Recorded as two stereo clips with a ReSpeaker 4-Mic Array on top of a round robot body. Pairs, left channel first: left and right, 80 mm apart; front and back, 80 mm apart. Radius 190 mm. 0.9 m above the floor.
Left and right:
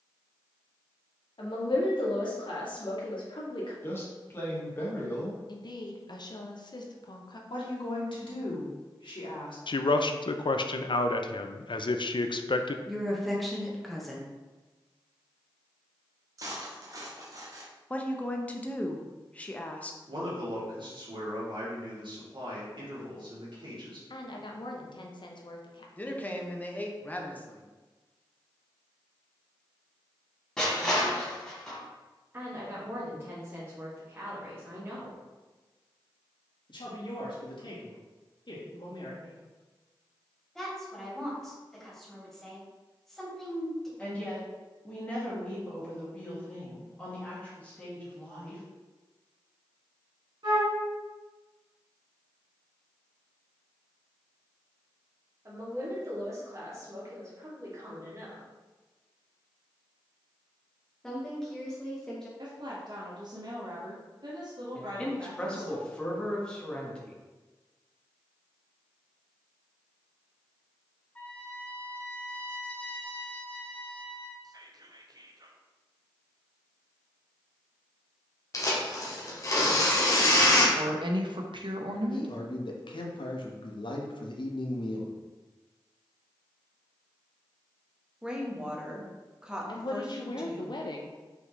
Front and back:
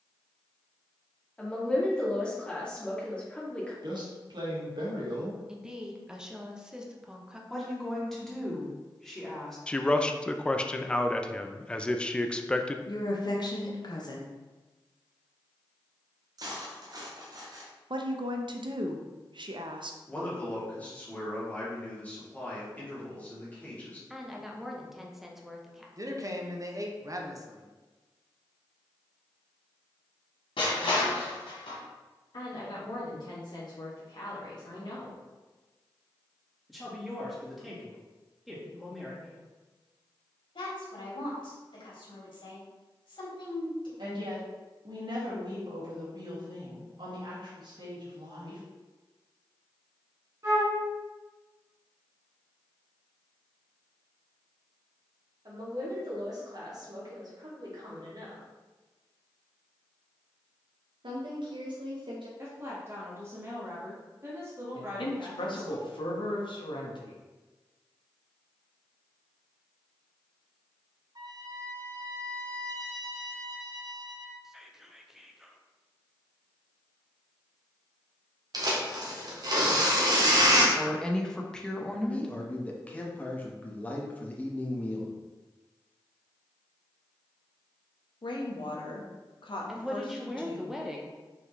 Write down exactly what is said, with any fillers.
Among women in the lowest class, smoking was probably Just plain burial? Indeed, I shall insist upon co- What are you going to do? She asked. She rushed the question out at him as if she expected Your affectionate cousin. What are you going to do? She asked. One of the locusts whereof I renew the supply at intervals in the cages. And I got more than ten cents worth of cat Dinner food. came and they ate ravenously. And I got more than ten cents worth of calories, I know. It shall be yours for the taking, if you will marry me. That's what I want, the customer would say. Something different. And yet, we never weep over the real thing on the actual stage of life. Among women of the lowest class, smoking was probably common enough. Something curiously suggests Jeff Black-Donald was a mail robber. Then this little An bridal path was inexpressible sold. fervor of serenity. Or any for pure ornament? He argued that campfires would be light for the evening meal. Rainwater caught And what did you wear at the wedding?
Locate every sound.
1.4 s a woman speaking: 75° left, 2 m
3.8 s a man speaking: 150° left, 2.0 m
5.5 s a woman speaking: 100° left, 1.3 m
7.5 s a woman speaking: 85° left, 2.5 m
9.7 s a man speaking: 75° left, 0.6 m
12.9 s a woman speaking: straight ahead, 1.3 m
16.4 s cutlery clinking: 140° right, 1.0 m
17.9 s a woman speaking: 165° left, 0.8 m
20.1 s a man speaking: 70° right, 3 m
24.1 s a woman speaking: 95° left, 1.3 m
26.0 s a man speaking: 155° left, 1.3 m
30.6 s crushing: 5° left, 1.7 m
32.3 s a woman speaking: 30° right, 2.5 m
36.7 s a woman speaking: 90° left, 2.5 m
40.5 s a woman speaking: straight ahead, 3 m
44.0 s a woman speaking: 165° left, 2.5 m
50.4 s a flute: 125° right, 2 m
55.5 s a woman speaking: 145° right, 2.5 m
61.0 s a woman speaking: 175° left, 1.1 m
62.4 s a woman speaking: 120° right, 1.6 m
64.8 s a man speaking: 10° left, 1.4 m
71.2 s a trumpet: 160° left, 1.5 m
74.4 s whispering: 95° right, 1.1 m
78.5 s tearing paper: 140° left, 1.4 m
80.8 s a woman speaking: 80° right, 1.1 m
82.1 s a man speaking: 70° left, 1.2 m
88.2 s a woman speaking: 10° right, 1.4 m
89.7 s a woman speaking: 95° left, 0.8 m